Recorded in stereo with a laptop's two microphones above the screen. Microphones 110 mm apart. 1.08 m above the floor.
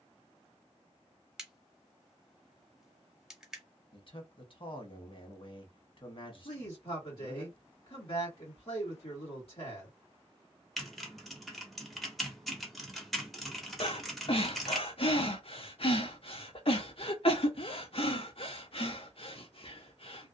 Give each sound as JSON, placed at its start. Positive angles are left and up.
{"t": 1.4, "sound": "a crack", "side_deg": -5, "distance_m": 0.9}
{"t": 3.9, "sound": "a man speaking", "side_deg": 50, "distance_m": 1.0}
{"t": 6.5, "sound": "a man speaking", "side_deg": 50, "distance_m": 1.6}
{"t": 10.8, "sound": "typing on a keyboard", "side_deg": 0, "distance_m": 0.8}
{"t": 13.8, "sound": "breathing", "side_deg": 55, "distance_m": 0.6}